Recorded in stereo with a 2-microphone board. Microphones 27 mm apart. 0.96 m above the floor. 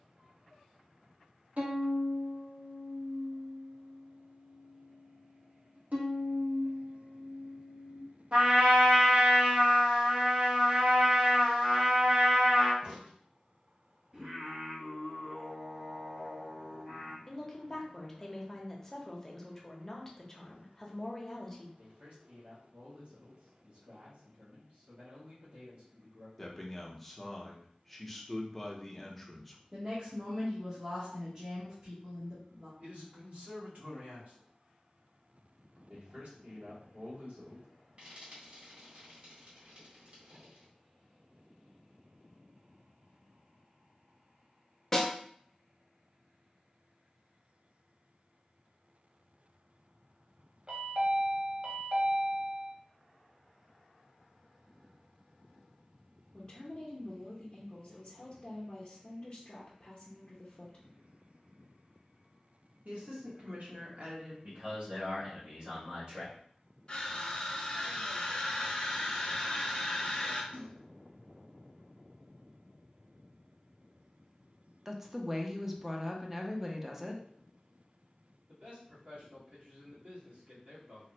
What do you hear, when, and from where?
1.6 s a violin: 75° right (ahead or behind), 1.1 m
8.3 s a trumpet: 40° right (ahead or behind), 0.8 m
12.8 s a crack: 45° right (ahead or behind), 1.6 m
14.1 s singing: 45° right (ahead or behind), 1.1 m
17.3 s a woman speaking: 15° left (ahead or behind), 0.7 m
21.8 s a man speaking: 70° right (ahead or behind), 1.2 m
26.4 s a man speaking: 5° left (ahead or behind), 0.6 m
29.7 s a woman speaking: 55° right (ahead or behind), 0.9 m
32.8 s a man speaking: 65° right (ahead or behind), 1.6 m
35.9 s a man speaking: 75° right (ahead or behind), 2.0 m
38.0 s frying: 55° right (ahead or behind), 1.6 m
44.9 s a snare drum: 15° left (ahead or behind), 0.6 m
50.7 s a chime: 40° right (ahead or behind), 0.9 m
56.3 s a woman speaking: 30° left (ahead or behind), 0.6 m
62.9 s a woman speaking: 55° right (ahead or behind), 1.2 m
64.4 s a man speaking: 60° right (ahead or behind), 1.8 m
66.9 s crushing: 35° left (ahead or behind), 0.9 m
70.5 s a splash: 80° right, 0.8 m
74.8 s a woman speaking: 15° right (ahead or behind), 0.5 m
78.5 s a man speaking: 60° right (ahead or behind), 1.6 m